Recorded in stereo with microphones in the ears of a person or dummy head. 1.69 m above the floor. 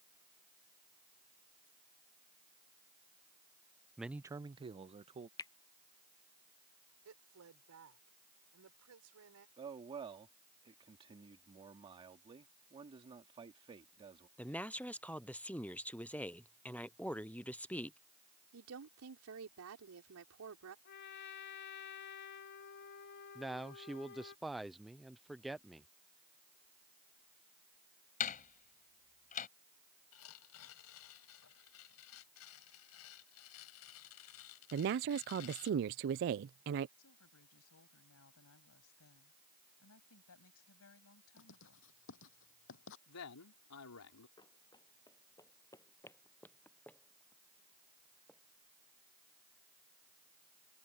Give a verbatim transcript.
Many charming tales are told. It fled back, and the prince ran at. Oh well, it continued more mildly. One does not fight fate, does one? The master has called the seniors to his aid, and I order you to speak. You don't think very badly of my poor brother. Now she will despise me and forget me. The master has called the seniors to his aid, and I... Silverbridge is older now than I was then, and I think that makes it a very long time ago. Then I rang.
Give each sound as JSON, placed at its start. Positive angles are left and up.
{"t": 4.0, "sound": "a man speaking", "side_deg": 0}
{"t": 5.4, "sound": "a finger snap", "side_deg": 20}
{"t": 7.0, "sound": "a woman speaking", "side_deg": -80}
{"t": 9.6, "sound": "a man speaking", "side_deg": -25}
{"t": 14.4, "sound": "a woman speaking", "side_deg": 5}
{"t": 18.5, "sound": "a woman speaking", "side_deg": -85}
{"t": 20.9, "sound": "a trumpet", "side_deg": 50}
{"t": 23.4, "sound": "a man speaking", "side_deg": -5}
{"t": 28.2, "sound": "a door slam", "side_deg": 40}
{"t": 30.1, "sound": "tearing paper", "side_deg": 75}
{"t": 34.7, "sound": "a woman speaking", "side_deg": -45}
{"t": 37.0, "sound": "a woman speaking", "side_deg": 70}
{"t": 41.4, "sound": "writing", "side_deg": 60}
{"t": 43.1, "sound": "a man speaking", "side_deg": 80}
{"t": 44.4, "sound": "running footsteps", "side_deg": 20}